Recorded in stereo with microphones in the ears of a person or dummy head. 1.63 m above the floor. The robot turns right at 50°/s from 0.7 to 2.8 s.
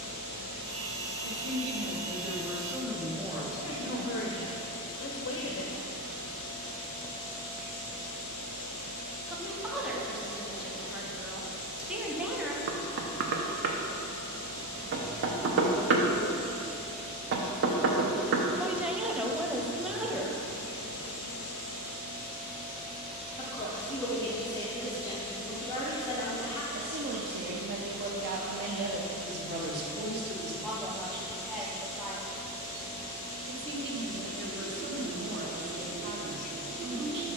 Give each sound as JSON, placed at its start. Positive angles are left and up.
{"t": 1.2, "sound": "a woman speaking", "azimuth_deg": -100, "distance_m": 1.3}
{"t": 3.6, "sound": "a woman speaking", "side_deg": 45, "distance_m": 0.7}
{"t": 9.3, "sound": "a woman speaking", "side_deg": -10, "distance_m": 1.1}
{"t": 12.7, "sound": "knocking", "side_deg": -55, "distance_m": 0.7}
{"t": 18.6, "sound": "a woman speaking", "side_deg": -5, "distance_m": 0.8}
{"t": 23.4, "sound": "a woman speaking", "side_deg": 20, "distance_m": 0.8}
{"t": 26.7, "sound": "a woman speaking", "side_deg": -40, "distance_m": 0.6}
{"t": 29.2, "sound": "a woman speaking", "side_deg": -55, "distance_m": 1.4}
{"t": 30.6, "sound": "a woman speaking", "side_deg": 5, "distance_m": 0.8}
{"t": 33.5, "sound": "a woman speaking", "side_deg": -60, "distance_m": 1.5}